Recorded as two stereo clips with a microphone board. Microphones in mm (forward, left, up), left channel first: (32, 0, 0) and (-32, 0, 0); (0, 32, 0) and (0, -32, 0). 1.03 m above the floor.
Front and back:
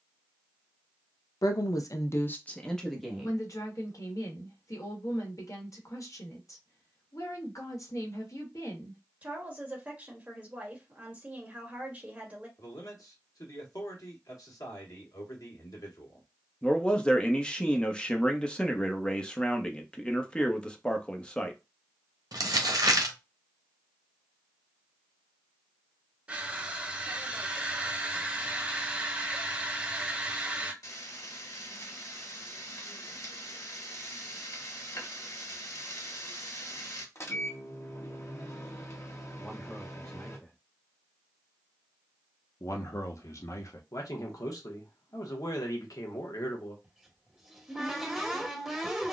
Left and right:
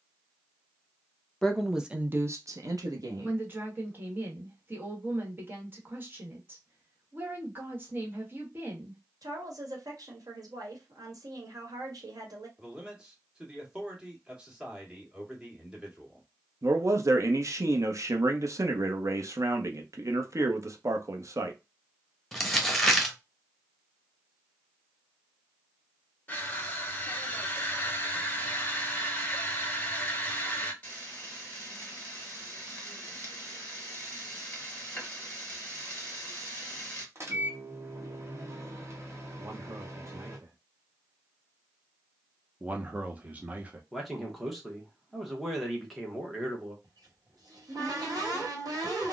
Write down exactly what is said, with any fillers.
Bergman was induced to enter the When game. the dragon came in, the old woman began to question it. Where in God's name have you been? Charles's affection for his wife, on seeing how hard she had to live. The limit to the authority of society over the individual. Nor was there any sheen of shimmering disintegrator rays surrounding it to interfere with the sparkling sight. One hurled his knife at. One hurled his knife at. Watching him closely, I was aware that he became more irritable.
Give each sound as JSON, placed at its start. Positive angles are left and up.
{"t": 1.4, "sound": "a woman speaking", "azimuth_deg": 10, "distance_m": 0.7}
{"t": 3.2, "sound": "a woman speaking", "azimuth_deg": -35, "distance_m": 1.2}
{"t": 9.2, "sound": "a woman speaking", "azimuth_deg": -110, "distance_m": 1.3}
{"t": 12.6, "sound": "a man speaking", "azimuth_deg": -15, "distance_m": 1.4}
{"t": 16.6, "sound": "a man speaking", "azimuth_deg": -70, "distance_m": 0.7}
{"t": 22.3, "sound": "crumpling", "azimuth_deg": 175, "distance_m": 0.8}
{"t": 26.3, "sound": "crushing", "azimuth_deg": 125, "distance_m": 0.7}
{"t": 30.8, "sound": "frying", "azimuth_deg": 25, "distance_m": 1.4}
{"t": 37.1, "sound": "a microwave", "azimuth_deg": -45, "distance_m": 0.9}
{"t": 39.4, "sound": "a man speaking", "azimuth_deg": -70, "distance_m": 0.6}
{"t": 42.6, "sound": "a man speaking", "azimuth_deg": -25, "distance_m": 0.5}
{"t": 43.9, "sound": "a man speaking", "azimuth_deg": 0, "distance_m": 0.8}
{"t": 46.8, "sound": "a cupboard door", "azimuth_deg": -95, "distance_m": 1.1}